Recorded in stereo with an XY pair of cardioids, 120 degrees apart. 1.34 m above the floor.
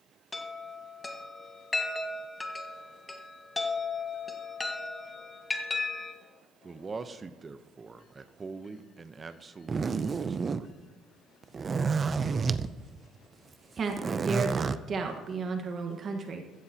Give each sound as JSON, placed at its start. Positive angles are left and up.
{"t": 0.3, "sound": "a chime", "azimuth_deg": 20, "distance_m": 1.6}
{"t": 6.6, "sound": "a man speaking", "azimuth_deg": -25, "distance_m": 0.9}
{"t": 9.7, "sound": "a zipper", "azimuth_deg": -30, "distance_m": 0.5}
{"t": 13.8, "sound": "a woman speaking", "azimuth_deg": -40, "distance_m": 1.4}